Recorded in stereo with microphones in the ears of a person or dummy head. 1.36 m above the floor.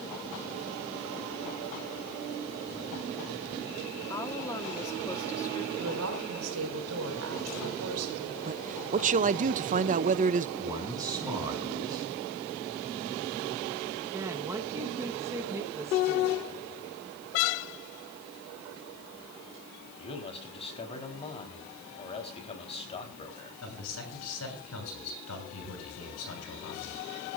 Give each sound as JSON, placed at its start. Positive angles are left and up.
{"t": 4.1, "sound": "a woman speaking", "side_deg": 20, "distance_m": 1.3}
{"t": 5.8, "sound": "a woman speaking", "side_deg": -85, "distance_m": 5.0}
{"t": 8.4, "sound": "a man speaking", "side_deg": -40, "distance_m": 0.6}
{"t": 10.6, "sound": "a man speaking", "side_deg": -20, "distance_m": 6.5}
{"t": 14.1, "sound": "a woman speaking", "side_deg": -20, "distance_m": 1.2}
{"t": 20.0, "sound": "a man speaking", "side_deg": 25, "distance_m": 4.0}
{"t": 23.6, "sound": "a man speaking", "side_deg": 80, "distance_m": 7.5}